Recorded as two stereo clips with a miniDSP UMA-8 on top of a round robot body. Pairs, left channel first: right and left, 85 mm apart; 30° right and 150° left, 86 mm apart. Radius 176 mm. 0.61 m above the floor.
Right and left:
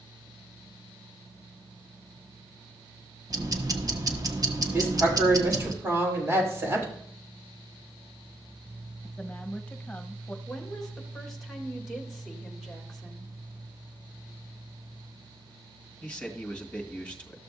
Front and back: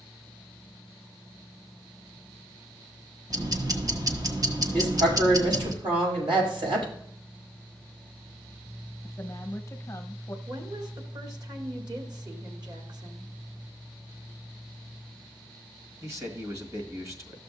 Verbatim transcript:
Is Tucker and Mister Prong in that set? The man were to come for When was the first time you did see him, Jackson? He said he was a bit used to it.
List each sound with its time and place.
3.3 s ticking: 120° left, 1.3 m
4.7 s a woman speaking: 155° left, 5.5 m
9.0 s a woman speaking: 30° right, 1.2 m
10.5 s a woman speaking: 175° right, 2 m
16.0 s a man speaking: 160° right, 1.9 m